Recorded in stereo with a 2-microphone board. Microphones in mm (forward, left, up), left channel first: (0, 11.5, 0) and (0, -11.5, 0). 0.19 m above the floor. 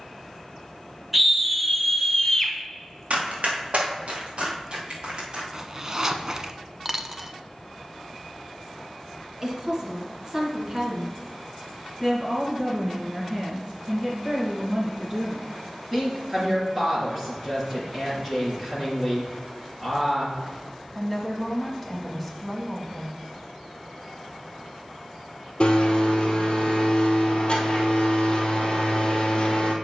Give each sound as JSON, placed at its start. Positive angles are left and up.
{"t": 1.1, "sound": "a scream", "side_deg": -5, "distance_m": 1.4}
{"t": 3.1, "sound": "running footsteps", "side_deg": -80, "distance_m": 3.0}
{"t": 5.5, "sound": "a zipper", "side_deg": -30, "distance_m": 0.7}
{"t": 6.8, "sound": "a dropped coin", "side_deg": -5, "distance_m": 0.6}
{"t": 9.4, "sound": "a woman speaking", "side_deg": -25, "distance_m": 2.0}
{"t": 12.0, "sound": "a woman speaking", "side_deg": -15, "distance_m": 2.5}
{"t": 15.9, "sound": "a woman speaking", "side_deg": -15, "distance_m": 3.0}
{"t": 20.9, "sound": "a woman speaking", "side_deg": 5, "distance_m": 1.7}
{"t": 25.6, "sound": "a blender", "side_deg": 40, "distance_m": 1.6}